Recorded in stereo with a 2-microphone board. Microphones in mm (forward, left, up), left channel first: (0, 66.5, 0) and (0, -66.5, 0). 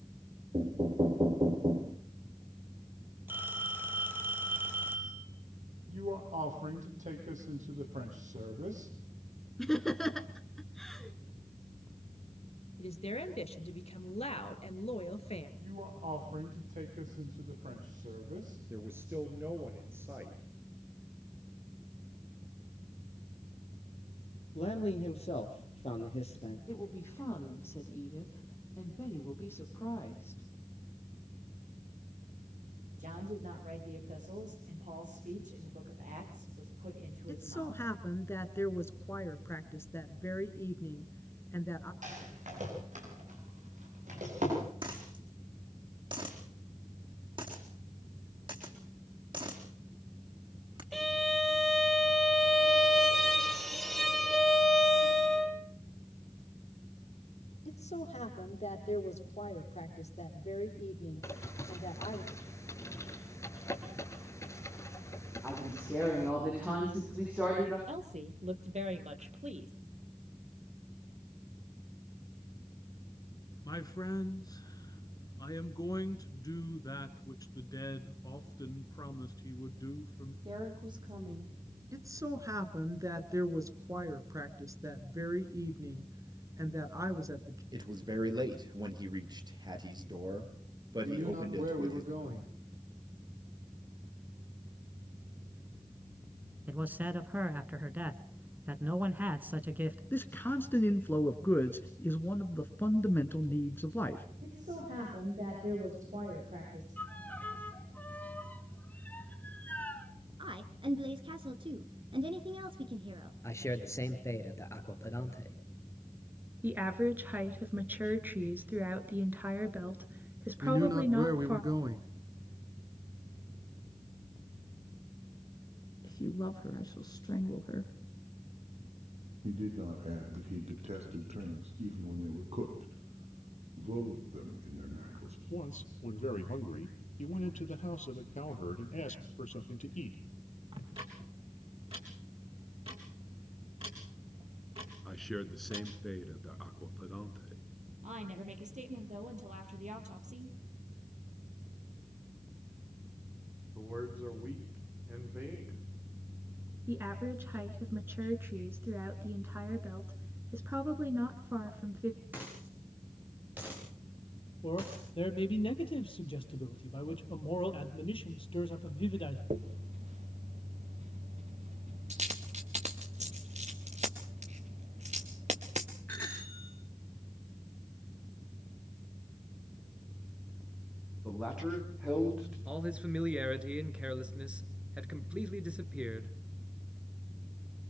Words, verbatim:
You are offering to take us into the French service? It is their ambition to become loud and loyal fans. You are offering to take us into the French service? There was still no one in sight. Lanley himself found the Hispanic. It will be fun, said Edith, and Betty will be surprised. John did not write the epistles, and Paul's speech in the book of Acts was put into his mouth. It so happened that there was choir practice that very evening, and that I... It so happened that there was choir practice that very evening, and that I... I've been staring all the time since we started. Elsie looked very much pleased. My friends, I am going to do that which the dead often promised he would do for me. Derek was coming. It so happened that there was choir practice that very evening, and that I was at the... It was very late when he reached Hattie's door, but he opened it where we were going. It was said of her after her death that no one had such a gift. This constant inflow of goods is one of the fundamental needs of life. It so happened that there was choir practice. I, and Blaise Castle too, and anything else we can hear of. I shared the same fate at the Aquapendente. The average height of mature trees throughout the entire belt is probably not where we were going. If you love her, I shall strangle her. He did not add that he detested turnips even when they were cooked, loathed them in their knackers. Once, when very hungry, he went into the house of a cowherd and asked for something to eat. I shared the same fate at the Aquapendente. I never make a statement, though, until after the autopsy. The words are weak and vague. The average height of mature trees throughout the entire belt is probably not far from fifty. Or there may be negative suggestibility by which a moral admonition stirs up a vivid idea. The latter held... All his familiarity and carelessness had completely disappeared.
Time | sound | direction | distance
0.5 | knocking | 35° right (ahead or behind) | 1.7 m
3.3 | a phone ringing | 15° right (ahead or behind) | 3 m
5.9 | a man speaking | 65° right (ahead or behind) | 6 m
9.6 | laughter | 5° left (ahead or behind) | 1.2 m
12.8 | a woman speaking | 50° left (ahead or behind) | 1.9 m
15.6 | a man speaking | 70° right (ahead or behind) | 8 m
18.7 | a man speaking | 20° right (ahead or behind) | 2 m
24.6 | a man speaking | 50° left (ahead or behind) | 2.5 m
26.7 | a woman speaking | 15° left (ahead or behind) | 4 m
33.0 | a woman speaking | 70° right (ahead or behind) | 8 m
37.3 | a woman speaking | 20° left (ahead or behind) | 1.6 m
42.0 | a rattle | 65° right (ahead or behind) | 9.5 m
44.8 | a dropped coin | 35° right (ahead or behind) | 4 m
50.9 | a violin | centre (ahead or behind) | 1.8 m
57.6 | a woman speaking | 55° left (ahead or behind) | 4.5 m
61.2 | a bird | 20° left (ahead or behind) | 2 m
65.4 | a woman speaking | 10° right (ahead or behind) | 9.5 m
67.9 | a woman speaking | 55° right (ahead or behind) | 3 m
73.6 | a man speaking | 30° left (ahead or behind) | 1.2 m
80.5 | a woman speaking | 35° right (ahead or behind) | 5.5 m
81.9 | a woman speaking | 25° right (ahead or behind) | 1.8 m
87.7 | a man speaking | 30° right (ahead or behind) | 2.5 m
91.0 | a man speaking | 70° right (ahead or behind) | 5.5 m
96.7 | a man speaking | 15° right (ahead or behind) | 1.1 m
100.1 | a man speaking | 15° left (ahead or behind) | 1.2 m
104.4 | a woman speaking | 65° right (ahead or behind) | 8.5 m
107.0 | a violin | 10° left (ahead or behind) | 1.5 m
110.4 | a woman speaking | 40° right (ahead or behind) | 1.4 m
113.4 | a man speaking | 20° left (ahead or behind) | 2.5 m
116.6 | a woman speaking | 15° right (ahead or behind) | 1.9 m
120.6 | a man speaking | 30° right (ahead or behind) | 1.2 m
126.0 | a woman speaking | 30° left (ahead or behind) | 1.6 m
129.4 | a man speaking | 55° right (ahead or behind) | 4.5 m
135.5 | a man speaking | 65° left (ahead or behind) | 3.5 m
140.7 | ticking | 45° right (ahead or behind) | 4 m
145.1 | a man speaking | centre (ahead or behind) | 1.1 m
148.0 | a woman speaking | 65° right (ahead or behind) | 3 m
153.8 | a man speaking | 10° right (ahead or behind) | 6.5 m
156.9 | a woman speaking | 15° right (ahead or behind) | 1.6 m
162.3 | a dropped coin | 15° right (ahead or behind) | 10 m
164.6 | a man speaking | 40° left (ahead or behind) | 3 m
169.5 | a dropped coin | 55° right (ahead or behind) | 1.5 m
176.1 | a bicycle bell | 15° left (ahead or behind) | 7.5 m
181.2 | a man speaking | 5° right (ahead or behind) | 8.5 m
182.7 | a man speaking | 10° right (ahead or behind) | 1.6 m